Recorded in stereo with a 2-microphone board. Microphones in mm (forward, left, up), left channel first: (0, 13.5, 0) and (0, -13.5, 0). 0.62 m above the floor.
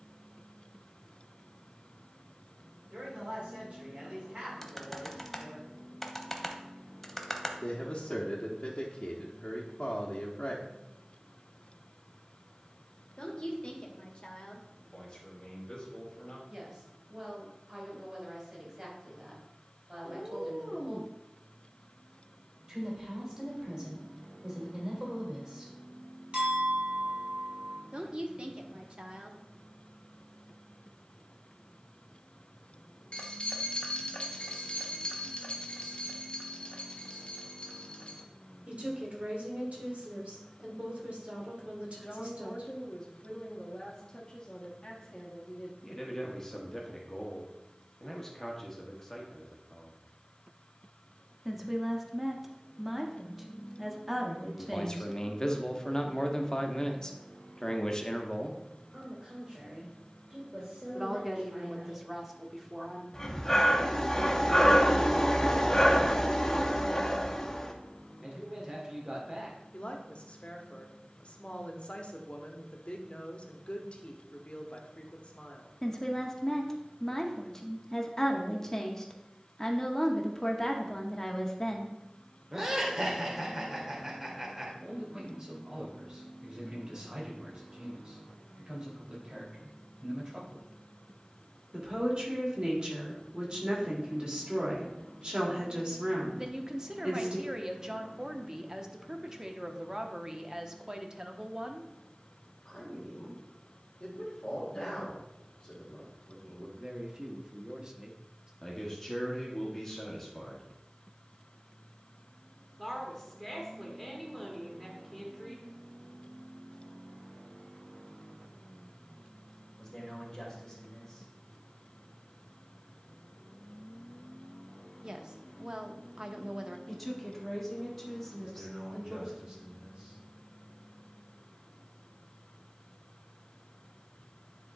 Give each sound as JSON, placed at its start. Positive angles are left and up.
{"t": 2.9, "sound": "a man speaking", "side_deg": -60, "distance_m": 2.5}
{"t": 4.6, "sound": "typing on a keyboard", "side_deg": 10, "distance_m": 0.8}
{"t": 7.6, "sound": "a man speaking", "side_deg": 45, "distance_m": 0.8}
{"t": 13.2, "sound": "a woman speaking", "side_deg": 40, "distance_m": 1.1}
{"t": 14.8, "sound": "a man speaking", "side_deg": 25, "distance_m": 2.0}
{"t": 16.5, "sound": "a woman speaking", "side_deg": -35, "distance_m": 3.0}
{"t": 20.0, "sound": "a cat meowing", "side_deg": -40, "distance_m": 1.6}
{"t": 22.7, "sound": "a woman speaking", "side_deg": -40, "distance_m": 2.5}
{"t": 26.3, "sound": "a clink", "side_deg": -65, "distance_m": 4.0}
{"t": 27.9, "sound": "a woman speaking", "side_deg": -45, "distance_m": 1.0}
{"t": 33.1, "sound": "keys jangling", "side_deg": 50, "distance_m": 0.8}
{"t": 38.7, "sound": "a woman speaking", "side_deg": -65, "distance_m": 1.9}
{"t": 42.0, "sound": "a woman speaking", "side_deg": 25, "distance_m": 1.3}
{"t": 45.8, "sound": "a man speaking", "side_deg": 15, "distance_m": 1.1}
{"t": 51.5, "sound": "a woman speaking", "side_deg": -5, "distance_m": 0.9}
{"t": 54.6, "sound": "a man speaking", "side_deg": 25, "distance_m": 0.8}
{"t": 58.9, "sound": "a woman speaking", "side_deg": -35, "distance_m": 2.0}
{"t": 60.9, "sound": "a woman speaking", "side_deg": -15, "distance_m": 1.1}
{"t": 63.1, "sound": "breathing", "side_deg": 15, "distance_m": 0.8}
{"t": 68.2, "sound": "a man speaking", "side_deg": -30, "distance_m": 1.8}
{"t": 69.7, "sound": "a woman speaking", "side_deg": 50, "distance_m": 1.0}
{"t": 75.8, "sound": "a woman speaking", "side_deg": 20, "distance_m": 1.0}
{"t": 82.5, "sound": "laughter", "side_deg": -15, "distance_m": 1.6}
{"t": 84.8, "sound": "a man speaking", "side_deg": -45, "distance_m": 3.5}
{"t": 91.7, "sound": "a woman speaking", "side_deg": -45, "distance_m": 2.0}
{"t": 96.4, "sound": "a woman speaking", "side_deg": -25, "distance_m": 0.8}
{"t": 102.7, "sound": "a man speaking", "side_deg": 30, "distance_m": 1.9}
{"t": 106.8, "sound": "a man speaking", "side_deg": -30, "distance_m": 1.0}
{"t": 108.6, "sound": "a man speaking", "side_deg": 20, "distance_m": 1.4}
{"t": 112.8, "sound": "a woman speaking", "side_deg": -10, "distance_m": 1.2}
{"t": 119.8, "sound": "a man speaking", "side_deg": 20, "distance_m": 2.5}
{"t": 125.0, "sound": "a woman speaking", "side_deg": -35, "distance_m": 0.7}
{"t": 126.9, "sound": "a woman speaking", "side_deg": 5, "distance_m": 1.4}
{"t": 128.4, "sound": "a man speaking", "side_deg": -50, "distance_m": 4.0}